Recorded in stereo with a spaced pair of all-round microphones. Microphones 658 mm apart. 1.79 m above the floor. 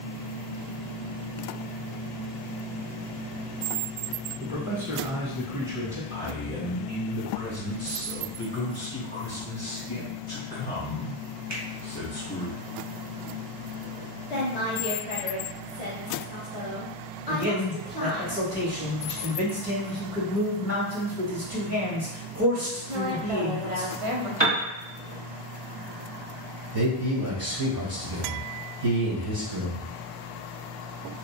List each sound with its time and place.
4.4 s a man speaking: 5° right (ahead or behind), 0.8 m
6.1 s a man speaking: 15° left (ahead or behind), 0.9 m
11.5 s a finger snap: 25° left (ahead or behind), 0.8 m
14.3 s a woman speaking: 80° left, 0.8 m
17.3 s a man speaking: 25° right (ahead or behind), 1.3 m
22.9 s a woman speaking: 55° right (ahead or behind), 0.8 m
24.4 s a piano: 40° right (ahead or behind), 1.0 m
26.7 s a man speaking: 20° right (ahead or behind), 1.7 m